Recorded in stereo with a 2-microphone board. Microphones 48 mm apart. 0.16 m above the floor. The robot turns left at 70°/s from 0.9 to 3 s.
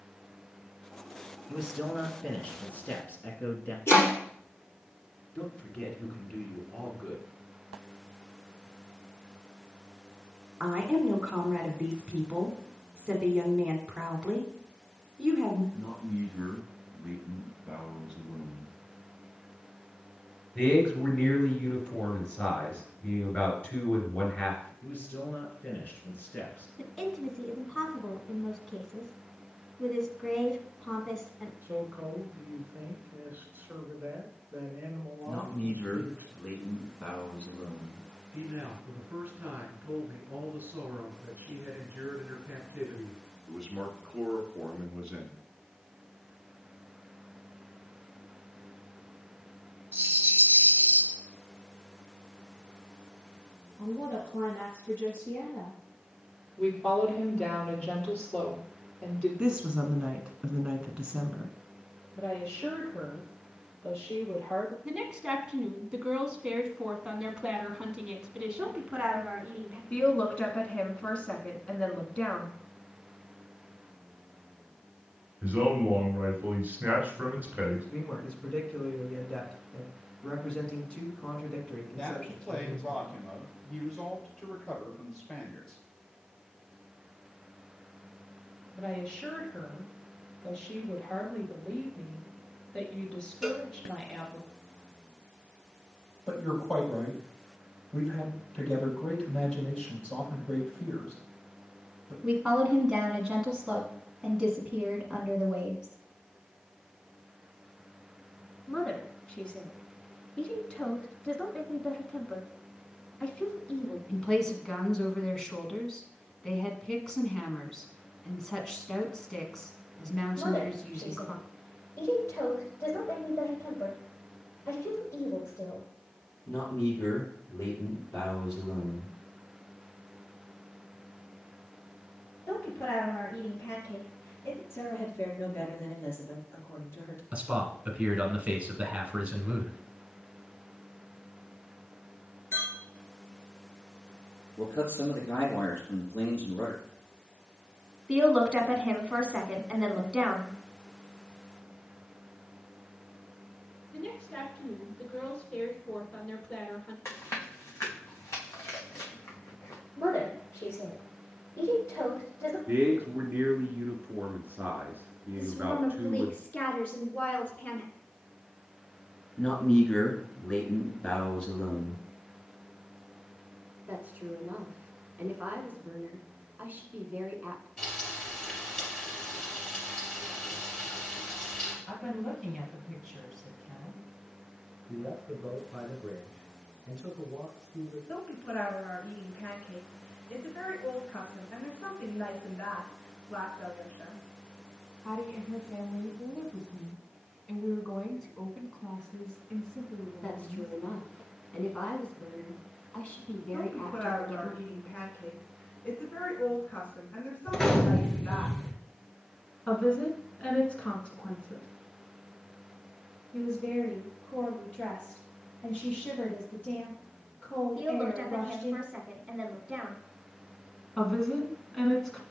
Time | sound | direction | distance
1.5 | a man speaking | 150° right | 1.5 m
3.9 | chopping | 55° left (ahead or behind) | 3.5 m
5.3 | a man speaking | 30° left (ahead or behind) | 1.6 m
10.6 | a woman speaking | 10° right (ahead or behind) | 1.1 m
15.7 | a man speaking | 15° right (ahead or behind) | 2 m
20.6 | a man speaking | 35° left (ahead or behind) | 2.5 m
24.8 | a man speaking | 40° left (ahead or behind) | 2.5 m
26.8 | a woman speaking | 10° left (ahead or behind) | 1.3 m
31.6 | a man speaking | 40° right (ahead or behind) | 1.4 m
35.2 | a man speaking | 25° left (ahead or behind) | 1.5 m
38.3 | a man speaking | 40° right (ahead or behind) | 2 m
43.5 | a man speaking | 10° right (ahead or behind) | 1.9 m
49.9 | a rattle | 40° right (ahead or behind) | 1.9 m
53.8 | a woman speaking | 40° left (ahead or behind) | 3 m
56.6 | a woman speaking | 25° left (ahead or behind) | 3.5 m
59.4 | a woman speaking | 15° right (ahead or behind) | 1.3 m
62.1 | a woman speaking | 55° left (ahead or behind) | 3.5 m
64.8 | a woman speaking | 15° right (ahead or behind) | 1.1 m
68.6 | a woman speaking | 30° right (ahead or behind) | 1.1 m
69.9 | a woman speaking | 30° left (ahead or behind) | 1.2 m
75.4 | a man speaking | 35° right (ahead or behind) | 1.8 m
77.9 | a man speaking | 20° left (ahead or behind) | 1.7 m
82.0 | a man speaking | 15° left (ahead or behind) | 3 m
88.8 | a woman speaking | 15° left (ahead or behind) | 2 m
93.4 | a cowbell | 5° right (ahead or behind) | 0.8 m
96.3 | a man speaking | 25° left (ahead or behind) | 3.5 m
102.2 | a woman speaking | 10° right (ahead or behind) | 1.2 m
108.7 | a woman speaking | 25° left (ahead or behind) | 1.2 m
114.1 | a woman speaking | 15° left (ahead or behind) | 1.1 m
120.3 | a woman speaking | 60° left (ahead or behind) | 4 m
126.5 | a man speaking | 60° left (ahead or behind) | 4 m
132.5 | a woman speaking | 60° left (ahead or behind) | 3.5 m
134.7 | a woman speaking | 60° left (ahead or behind) | 2.5 m
137.3 | a man speaking | 25° right (ahead or behind) | 1.3 m
142.5 | a clink | 55° left (ahead or behind) | 1.6 m
144.6 | a man speaking | 50° left (ahead or behind) | 2.0 m
148.1 | a woman speaking | 20° right (ahead or behind) | 1.1 m
153.9 | a woman speaking | 35° left (ahead or behind) | 2 m
157.1 | chewing | 80° left | 1.9 m
159.9 | a woman speaking | 65° left (ahead or behind) | 3 m
162.7 | a man speaking | 45° right (ahead or behind) | 1.8 m
165.4 | a woman speaking | 40° left (ahead or behind) | 2 m
169.4 | a man speaking | 20° left (ahead or behind) | 1.9 m
173.9 | a woman speaking | 35° right (ahead or behind) | 1.3 m
177.8 | frying | 20° left (ahead or behind) | 3.5 m
181.8 | a woman speaking | 10° left (ahead or behind) | 3 m
184.9 | a man speaking | 15° right (ahead or behind) | 1.7 m
188.1 | a woman speaking | 35° left (ahead or behind) | 2 m
195.1 | a woman speaking | 10° left (ahead or behind) | 1.5 m
200.2 | a woman speaking | 25° left (ahead or behind) | 1.1 m
203.5 | a woman speaking | 35° left (ahead or behind) | 1.7 m
207.5 | a gunshot | 15° left (ahead or behind) | 1.1 m
209.7 | a woman speaking | 25° left (ahead or behind) | 1.4 m
213.3 | a woman speaking | 35° left (ahead or behind) | 3 m
217.8 | a woman speaking | 15° right (ahead or behind) | 1.0 m
221.0 | a woman speaking | 5° left (ahead or behind) | 1.5 m